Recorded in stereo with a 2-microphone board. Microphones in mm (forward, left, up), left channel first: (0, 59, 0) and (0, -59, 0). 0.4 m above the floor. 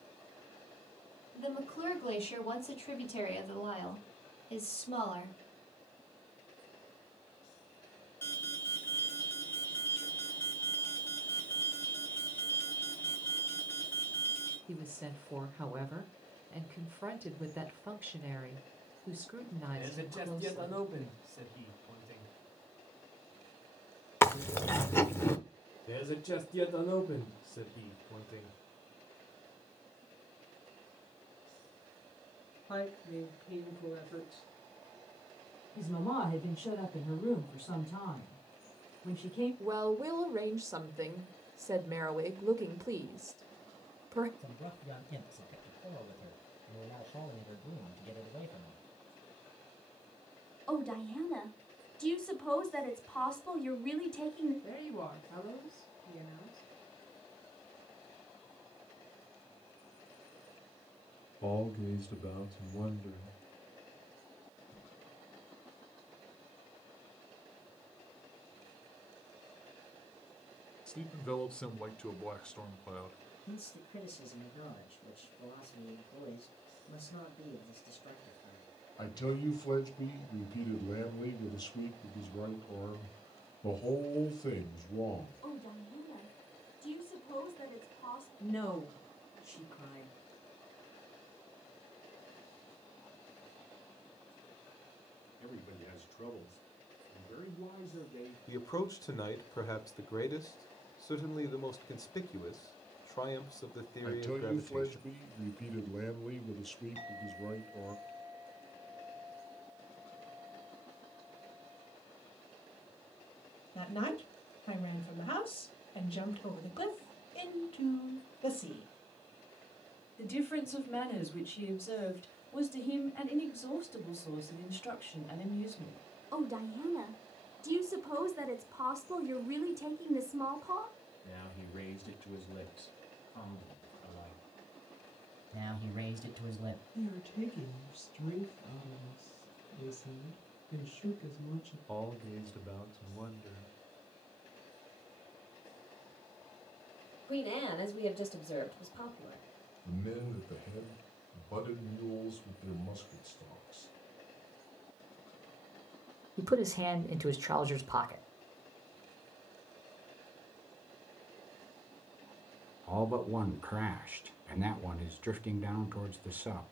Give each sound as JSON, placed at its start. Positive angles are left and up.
{"t": 1.3, "sound": "a woman speaking", "side_deg": 55, "distance_m": 3.5}
{"t": 8.2, "sound": "an alarm", "side_deg": 20, "distance_m": 4.0}
{"t": 14.7, "sound": "a woman speaking", "side_deg": -15, "distance_m": 0.9}
{"t": 19.8, "sound": "a man speaking", "side_deg": -25, "distance_m": 1.6}
{"t": 24.2, "sound": "chewing", "side_deg": 20, "distance_m": 0.7}
{"t": 25.9, "sound": "a man speaking", "side_deg": 35, "distance_m": 1.3}
{"t": 32.7, "sound": "a woman speaking", "side_deg": 40, "distance_m": 2.5}
{"t": 35.8, "sound": "a woman speaking", "side_deg": 30, "distance_m": 3.0}
{"t": 39.6, "sound": "a woman speaking", "side_deg": -30, "distance_m": 0.9}
{"t": 44.4, "sound": "a man speaking", "side_deg": 70, "distance_m": 5.5}
{"t": 50.7, "sound": "a woman speaking", "side_deg": 5, "distance_m": 2.0}
{"t": 54.6, "sound": "a woman speaking", "side_deg": 40, "distance_m": 2.5}
{"t": 61.4, "sound": "a man speaking", "side_deg": 40, "distance_m": 4.0}
{"t": 64.7, "sound": "a squeak", "side_deg": 70, "distance_m": 4.0}
{"t": 70.9, "sound": "a man speaking", "side_deg": 10, "distance_m": 0.8}
{"t": 73.5, "sound": "a man speaking", "side_deg": 50, "distance_m": 4.5}
{"t": 79.0, "sound": "a man speaking", "side_deg": 35, "distance_m": 2.5}
{"t": 85.4, "sound": "a woman speaking", "side_deg": 50, "distance_m": 3.0}
{"t": 88.4, "sound": "a woman speaking", "side_deg": 25, "distance_m": 2.0}
{"t": 95.4, "sound": "a man speaking", "side_deg": 65, "distance_m": 3.5}
{"t": 98.5, "sound": "a man speaking", "side_deg": 30, "distance_m": 0.9}
{"t": 104.0, "sound": "a man speaking", "side_deg": 0, "distance_m": 1.0}
{"t": 107.0, "sound": "a clink", "side_deg": 80, "distance_m": 3.0}
{"t": 113.8, "sound": "a woman speaking", "side_deg": 55, "distance_m": 2.0}
{"t": 120.2, "sound": "a woman speaking", "side_deg": 20, "distance_m": 2.5}
{"t": 126.3, "sound": "a woman speaking", "side_deg": -25, "distance_m": 1.2}
{"t": 131.2, "sound": "a man speaking", "side_deg": 50, "distance_m": 4.5}
{"t": 135.5, "sound": "a man speaking", "side_deg": -35, "distance_m": 2.0}
{"t": 136.9, "sound": "a woman speaking", "side_deg": 65, "distance_m": 5.5}
{"t": 141.9, "sound": "a man speaking", "side_deg": 10, "distance_m": 1.5}
{"t": 147.3, "sound": "a woman speaking", "side_deg": 55, "distance_m": 2.5}
{"t": 149.8, "sound": "a man speaking", "side_deg": 40, "distance_m": 2.5}
{"t": 156.4, "sound": "a man speaking", "side_deg": -30, "distance_m": 0.9}
{"t": 162.9, "sound": "a man speaking", "side_deg": -15, "distance_m": 0.8}